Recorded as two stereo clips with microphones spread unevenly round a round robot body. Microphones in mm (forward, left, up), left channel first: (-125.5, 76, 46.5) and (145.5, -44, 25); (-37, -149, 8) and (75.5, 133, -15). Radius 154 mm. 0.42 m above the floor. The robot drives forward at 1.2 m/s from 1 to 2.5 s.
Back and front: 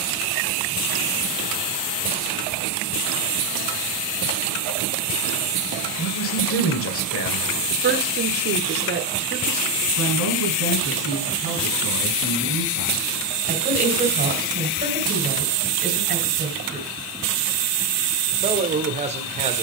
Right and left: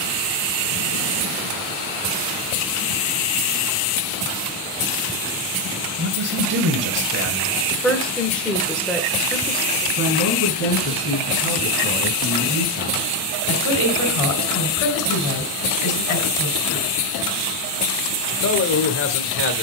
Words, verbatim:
What was he doing just then? First thing, Chief, is that Flambeau would then proceed to pelvic joy from the inside. A good apricot from perfectly right is excellent. A fellow who hasn't had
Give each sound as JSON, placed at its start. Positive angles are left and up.
{"t": 6.0, "sound": "a man speaking", "azimuth_deg": 115, "distance_m": 2.0}
{"t": 7.7, "sound": "a woman speaking", "azimuth_deg": -20, "distance_m": 1.1}
{"t": 10.0, "sound": "a man speaking", "azimuth_deg": -165, "distance_m": 4.0}
{"t": 13.5, "sound": "a woman speaking", "azimuth_deg": -85, "distance_m": 4.0}
{"t": 18.3, "sound": "a man speaking", "azimuth_deg": -80, "distance_m": 1.5}